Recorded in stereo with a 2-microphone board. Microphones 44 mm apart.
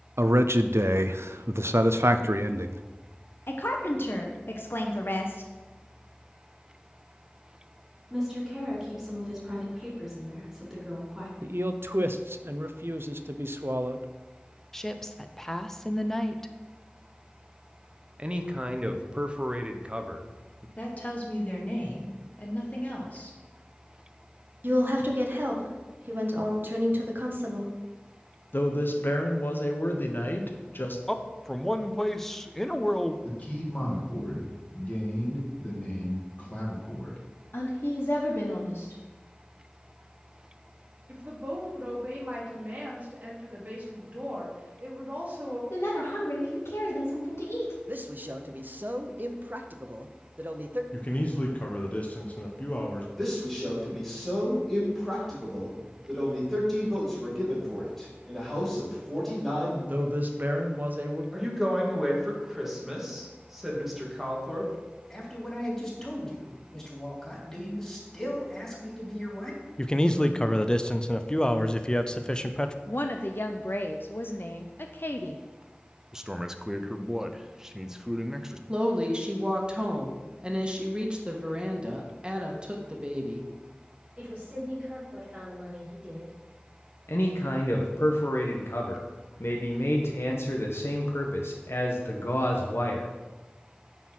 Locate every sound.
0.2 s a man speaking: 80° right, 0.5 m
3.5 s a woman speaking: 55° left (ahead or behind), 0.9 m
8.1 s a woman speaking: 10° right (ahead or behind), 5 m
11.4 s a man speaking: 65° right (ahead or behind), 0.6 m
14.7 s a woman speaking: 10° left (ahead or behind), 0.7 m
18.2 s a man speaking: 25° right (ahead or behind), 0.8 m
20.8 s a woman speaking: 35° left (ahead or behind), 2 m
24.6 s a woman speaking: 50° right (ahead or behind), 1.4 m
28.5 s a man speaking: 50° left (ahead or behind), 1.1 m
31.1 s a man speaking: 5° left (ahead or behind), 0.6 m
33.2 s a man speaking: 35° left (ahead or behind), 2.5 m
37.5 s a woman speaking: 65° left (ahead or behind), 3 m
41.1 s a woman speaking: 40° right (ahead or behind), 2.5 m
45.7 s a woman speaking: 85° left, 2.5 m
47.9 s a man speaking: 45° right (ahead or behind), 0.8 m
50.9 s a man speaking: 30° left (ahead or behind), 1.0 m
53.2 s a man speaking: centre (ahead or behind), 3.5 m
59.9 s a man speaking: 40° right (ahead or behind), 1.2 m
61.3 s a woman speaking: 5° right (ahead or behind), 2 m
65.1 s a man speaking: 10° left (ahead or behind), 3.5 m
69.8 s a man speaking: 20° left (ahead or behind), 0.6 m
72.9 s a woman speaking: 50° left (ahead or behind), 0.6 m
76.1 s a man speaking: 10° right (ahead or behind), 0.7 m
78.7 s a woman speaking: 25° right (ahead or behind), 1.4 m
84.2 s a woman speaking: 30° right (ahead or behind), 4 m
87.1 s a man speaking: 65° left (ahead or behind), 0.9 m